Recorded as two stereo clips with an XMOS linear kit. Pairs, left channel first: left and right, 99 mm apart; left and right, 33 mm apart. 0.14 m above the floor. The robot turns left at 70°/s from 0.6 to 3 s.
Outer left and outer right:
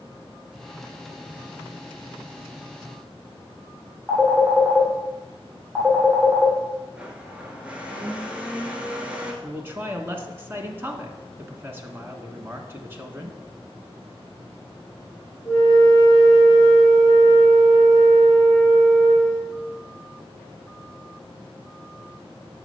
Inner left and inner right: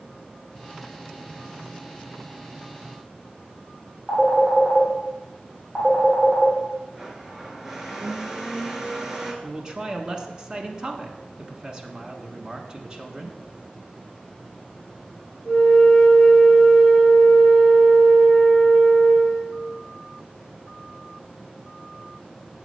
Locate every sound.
4.1 s a phone ringing: 20° right (ahead or behind), 3.5 m
7.0 s a blender: 15° right (ahead or behind), 1.7 m
9.4 s a man speaking: 20° right (ahead or behind), 1.1 m
15.4 s a flute: 40° left (ahead or behind), 3.5 m